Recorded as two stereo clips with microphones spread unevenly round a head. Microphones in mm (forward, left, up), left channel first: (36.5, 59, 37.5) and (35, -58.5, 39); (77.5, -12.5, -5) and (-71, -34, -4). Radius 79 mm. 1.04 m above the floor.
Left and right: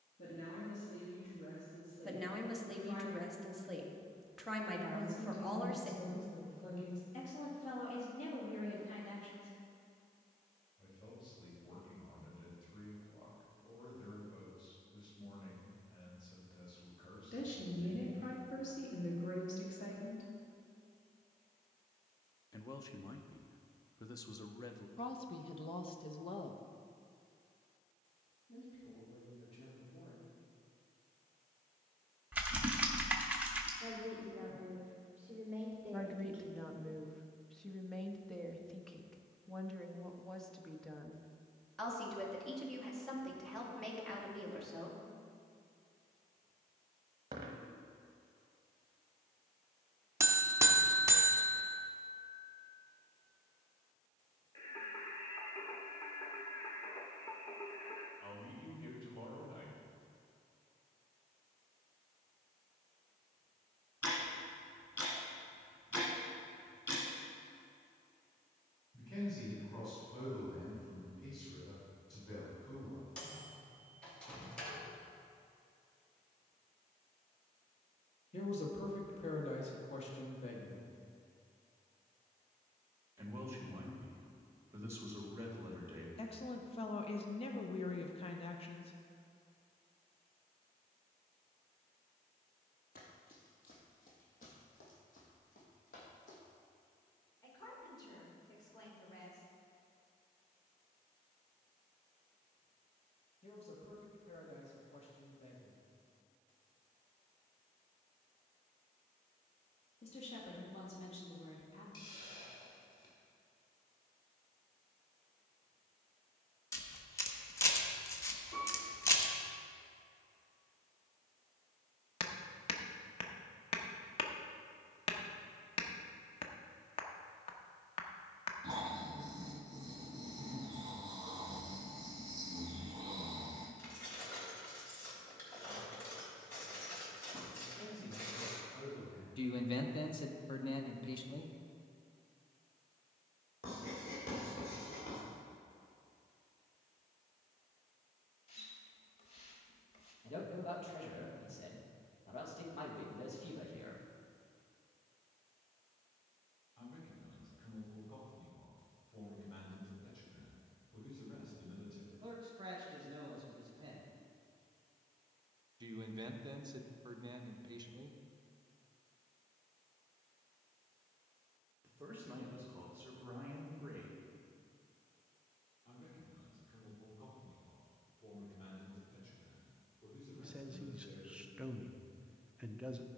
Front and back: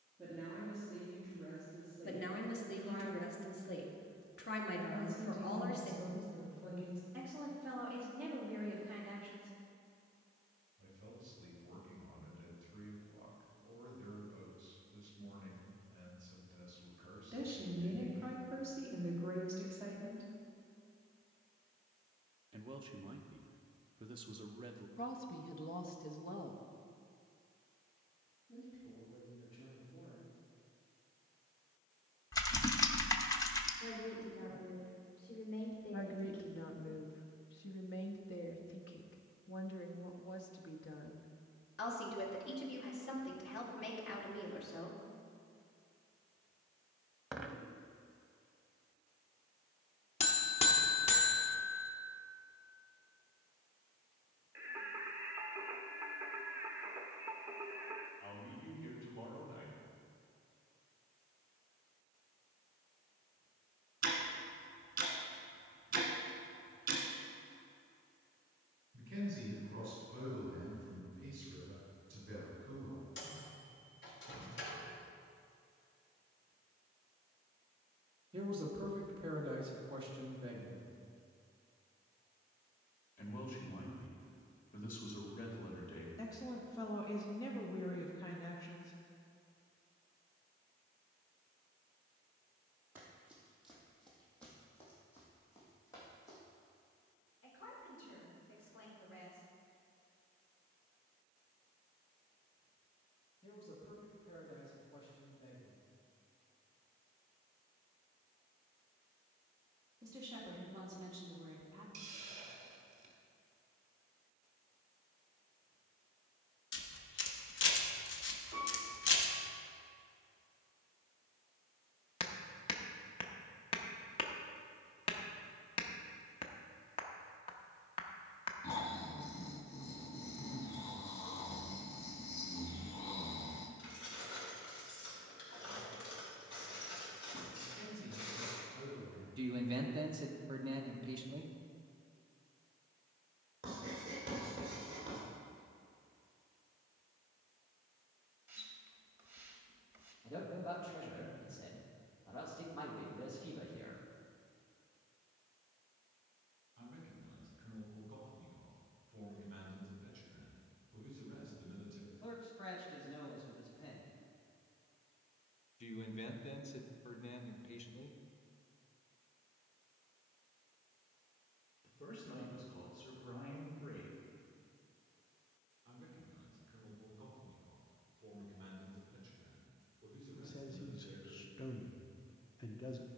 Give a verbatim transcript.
But now I must leave you to rest and But sleep. now I must leave you to Try, rest and sleep. Try, my darling, once for all our again, sake. spoken for the plugins. Excellent fellow is never weary of kind actions. I fell asleep working on it at three o'clock or thereabouts this morning, and said Tesla Does she Garcia, mean it? Cried Percy in the greatest excitement. And well she might be, for this was a red... Crosby had lost his love. Many people were waiting for Jim Warren. Marguerite did not move. She remained there Marguerite thinking. did not move. She remained there thinking, wondering what was to be done. I'll see to it that each of you has something to help make out a meal or so. I'll meet you here tomorrow night. Mackenzie had crossed overland from the Peace River to Bella Coola. Here was a perfect paradise question begging. And well she might be, for this was a red-letter day. Excellent fellow is never weary of kind actions. A carpenter, explained the rest. Here was a perfect paradise question begging. Mister Shepherd had once mentioned the word apple. Mackenzie had crossed overland. Do you invent then? Said Ferdinand impatiently. I don't know about treasure, he said, but I'll stake my wig there's fever here. I recognized Colonel Kolbotnikov, former commandant of Petrograd, for whose arrest the military... The clerk scratched his nose with his pen. Do you invent then? Said Ferdinand impatiently. The first knight was called Sir Brian Grey. I recognized Colonel Kolbotnikov, former commandant of Petrograd, for whose arrest... He says he's stony and doesn't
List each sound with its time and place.
0.2 s a woman speaking: 100° left, 2.5 m
2.0 s a woman speaking: straight ahead, 1.7 m
4.9 s a woman speaking: 105° left, 3.5 m
7.1 s a woman speaking: 110° left, 2.5 m
10.8 s a man speaking: 145° left, 2.5 m
17.3 s a woman speaking: 115° left, 1.9 m
22.5 s a man speaking: 135° left, 0.7 m
25.0 s a woman speaking: 45° left, 0.9 m
28.5 s a man speaking: 55° left, 2.5 m
32.3 s typing on a keyboard: 30° right, 0.7 m
33.8 s a woman speaking: 15° right, 3 m
35.9 s a woman speaking: 5° left, 1.1 m
41.8 s a woman speaking: straight ahead, 2.5 m
47.3 s a dropped coin: 85° right, 1.0 m
50.2 s a buzzer: 25° right, 1.0 m
54.5 s singing: 135° left, 0.7 m
58.2 s a man speaking: 45° left, 3.5 m
64.0 s ticking: 170° left, 1.7 m
68.9 s a man speaking: 150° left, 3 m
73.2 s a microwave: 10° left, 2.5 m
78.3 s a man speaking: 125° left, 1.4 m
83.2 s a man speaking: 25° right, 2.5 m
86.2 s a woman speaking: 75° left, 0.8 m
93.0 s running footsteps: 110° left, 1.9 m; by 96.4 s 80° left, 3.5 m
97.4 s a woman speaking: 30° left, 3.5 m
103.4 s a man speaking: 65° left, 2 m
110.0 s a woman speaking: 120° left, 2 m
111.9 s a hiss: 150° left, 1.1 m
116.7 s a camera shutter: 25° left, 1.1 m
118.5 s a piano: 130° left, 2.5 m
122.2 s hammering: 60° left, 0.7 m
128.6 s snoring: 40° right, 2 m
133.8 s keys jangling: 20° left, 3.5 m
137.6 s a man speaking: 155° left, 2.5 m
139.4 s a man speaking: 130° left, 0.8 m
143.6 s writing: 130° left, 3 m
148.5 s a splash: 120° left, 1.0 m
150.2 s a man speaking: 80° left, 1.7 m
156.8 s a man speaking: 145° left, 3 m
162.1 s a man speaking: 45° right, 1.5 m
165.8 s a man speaking: 35° right, 0.8 m
171.8 s a man speaking: 20° right, 1.5 m
175.8 s a man speaking: 125° left, 3.5 m
180.3 s a man speaking: 15° right, 0.8 m